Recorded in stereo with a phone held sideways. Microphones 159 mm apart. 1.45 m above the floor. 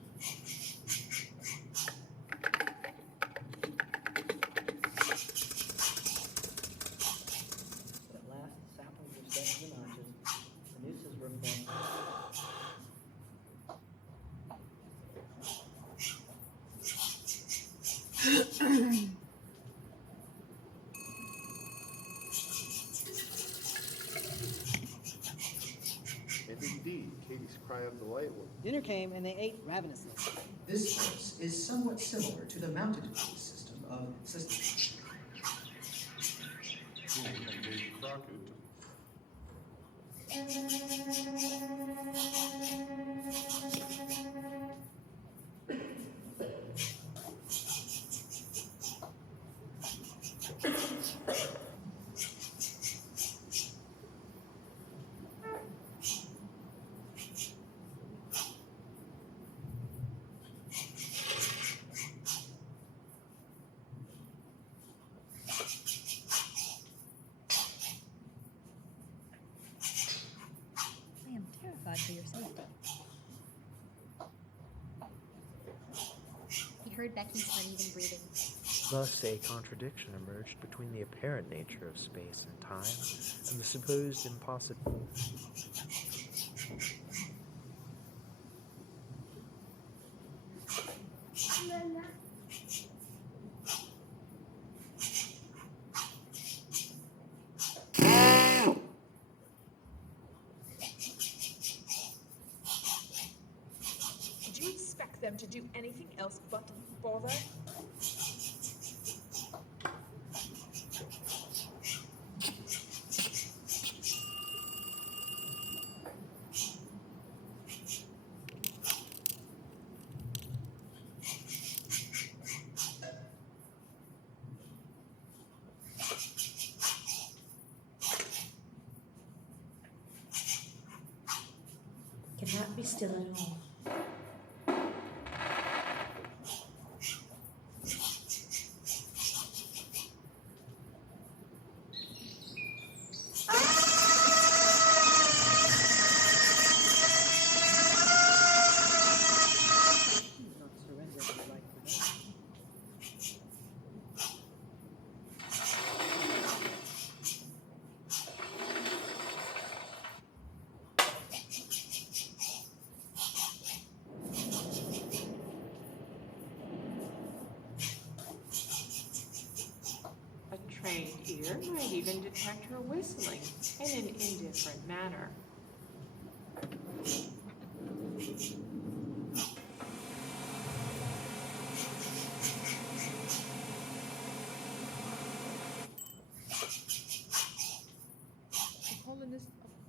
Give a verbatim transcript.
At last, the saplings are set to the notches. The nooses were formed. And indeed, Katie's cry of delight was... Dinner came, and they ate ravenously. This place is somewhat similar to the mounted police system of systems. Who and Dave Crockett. For your safety. He heard Becky's uneven breathing. Thus, a contradiction emerged between the apparent nature of space and time and the supposed impossibility. Them to do anything else but bother? Cannot be still at all. Ear might even detect her whistling in an indifferent manner.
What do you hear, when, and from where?
1.9 s typing on a keyboard: 5° right (ahead or behind), 0.9 m
5.3 s typing on a keyboard: 15° left (ahead or behind), 5.5 m
8.1 s a man speaking: 55° right (ahead or behind), 3 m
11.7 s breathing: 45° right (ahead or behind), 1.6 m
18.2 s throat clearing: 75° right (ahead or behind), 0.7 m
20.9 s a phone ringing: 65° right (ahead or behind), 3.5 m
23.1 s a running tap: 20° left (ahead or behind), 2.5 m
24.7 s tapping: 45° left (ahead or behind), 1.2 m
26.5 s a man speaking: 30° left (ahead or behind), 2.5 m
28.6 s a man speaking: 40° left (ahead or behind), 0.8 m
30.7 s a man speaking: 90° right, 9.5 m
34.5 s a bird: 10° left (ahead or behind), 1.7 m
37.1 s a man speaking: 5° left (ahead or behind), 5.5 m
38.7 s a cupboard door: 65° right (ahead or behind), 9 m
40.3 s a violin: 25° right (ahead or behind), 9.5 m
43.7 s breaking glass: 50° right (ahead or behind), 5 m
45.7 s a cough: 60° right (ahead or behind), 0.6 m
50.6 s a cough: 15° left (ahead or behind), 1.0 m
55.4 s a flute: 10° right (ahead or behind), 2.5 m
61.0 s crushing: 45° right (ahead or behind), 1.3 m
67.5 s dishes clattering: 60° right (ahead or behind), 6.5 m
71.2 s a woman speaking: 60° left (ahead or behind), 0.8 m
76.8 s a woman speaking: 70° right (ahead or behind), 1.4 m
78.9 s a man speaking: 10° left (ahead or behind), 0.6 m
84.9 s a thud: 40° left (ahead or behind), 1.3 m
86.7 s a thud: 55° right (ahead or behind), 10 m
91.6 s a child speaking: 20° left (ahead or behind), 2.5 m
97.9 s a drill: 60° right (ahead or behind), 1.1 m
104.4 s a woman speaking: 45° left (ahead or behind), 1.8 m
109.8 s a clap: 55° right (ahead or behind), 1.6 m
112.4 s tape being pulled: 25° right (ahead or behind), 1.8 m
114.1 s a phone ringing: 50° right (ahead or behind), 1.6 m
118.5 s a crack: 50° right (ahead or behind), 2 m
123.0 s a cowbell: 80° right, 8.5 m
128.1 s a camera shutter: 5° right (ahead or behind), 5 m
132.4 s a woman speaking: 60° right (ahead or behind), 5.5 m
133.8 s a pop: 10° left (ahead or behind), 3 m
137.8 s a thud: 55° right (ahead or behind), 6.5 m
141.9 s a bird: 85° right, 9.5 m
143.5 s a scream: 15° right (ahead or behind), 2.5 m
150.3 s a man speaking: 70° right (ahead or behind), 1.6 m
155.4 s a sliding door: 35° left (ahead or behind), 1.2 m
161.0 s breaking glass: 5° left (ahead or behind), 2.5 m
164.1 s a splash: 45° right (ahead or behind), 8 m
170.5 s a woman speaking: 5° left (ahead or behind), 5 m
176.6 s a sliding door: 5° left (ahead or behind), 1.0 m
179.6 s a hair dryer: centre (ahead or behind), 2 m
186.0 s a bicycle bell: centre (ahead or behind), 3 m
188.9 s a woman speaking: 80° right, 1.1 m